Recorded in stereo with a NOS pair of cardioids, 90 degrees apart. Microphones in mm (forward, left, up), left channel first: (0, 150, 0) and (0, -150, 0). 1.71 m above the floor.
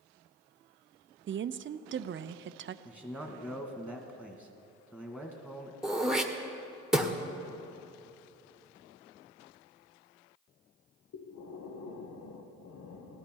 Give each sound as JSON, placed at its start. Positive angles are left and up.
{"t": 1.3, "sound": "a woman speaking", "azimuth_deg": -40, "distance_m": 0.5}
{"t": 2.9, "sound": "a man speaking", "azimuth_deg": 5, "distance_m": 1.8}
{"t": 5.8, "sound": "throat clearing", "azimuth_deg": 0, "distance_m": 1.2}
{"t": 11.1, "sound": "breathing", "azimuth_deg": 65, "distance_m": 1.3}